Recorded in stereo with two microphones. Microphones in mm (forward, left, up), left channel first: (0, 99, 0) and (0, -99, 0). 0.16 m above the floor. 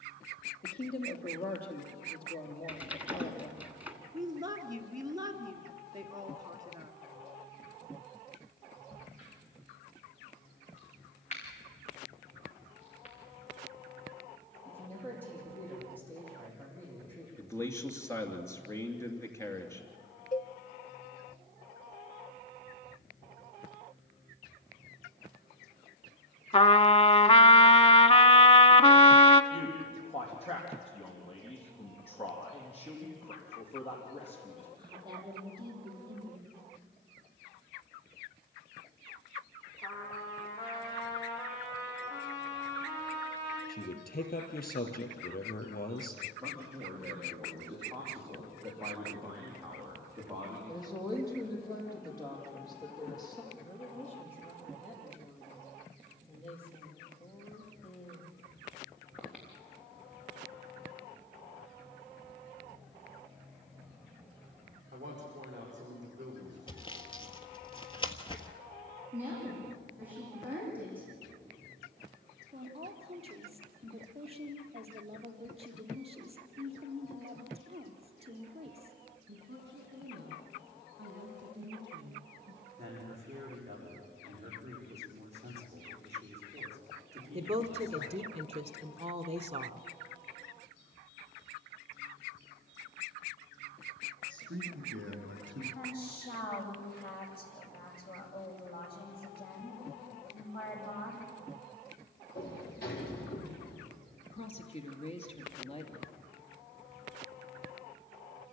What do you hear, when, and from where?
0.6 s a woman speaking: 55° left (ahead or behind), 3 m
2.7 s typing on a keyboard: 10° right (ahead or behind), 1.6 m
4.1 s a woman speaking: 20° right (ahead or behind), 2 m
8.9 s a crack: 35° left (ahead or behind), 5.5 m
14.7 s a man speaking: 10° left (ahead or behind), 9 m
17.4 s a man speaking: 15° left (ahead or behind), 2.5 m
20.3 s a cowbell: 45° left (ahead or behind), 1.1 m
26.5 s a trumpet: 30° left (ahead or behind), 0.6 m
29.5 s a man speaking: 30° left (ahead or behind), 6 m
34.8 s a woman speaking: 20° right (ahead or behind), 5.5 m
39.8 s a trumpet: 15° left (ahead or behind), 8 m
43.7 s a man speaking: 55° left (ahead or behind), 3.5 m
46.4 s a man speaking: 10° right (ahead or behind), 6 m
50.7 s a woman speaking: 20° left (ahead or behind), 6 m
53.5 s a woman speaking: 35° left (ahead or behind), 5.5 m
59.2 s breathing: centre (ahead or behind), 3.5 m
64.9 s a man speaking: 40° right (ahead or behind), 9 m
66.7 s sawing: 25° left (ahead or behind), 1.4 m
69.1 s a woman speaking: 10° right (ahead or behind), 8.5 m
72.5 s a woman speaking: 30° right (ahead or behind), 3.5 m
79.3 s a woman speaking: 65° right (ahead or behind), 7 m
82.8 s a man speaking: 35° right (ahead or behind), 8.5 m
87.3 s a woman speaking: 30° right (ahead or behind), 1.2 m
94.3 s a man speaking: 65° right (ahead or behind), 7.5 m
95.8 s a woman speaking: 50° left (ahead or behind), 8 m
102.3 s a sliding door: 55° left (ahead or behind), 5 m
104.3 s a woman speaking: 30° left (ahead or behind), 2.5 m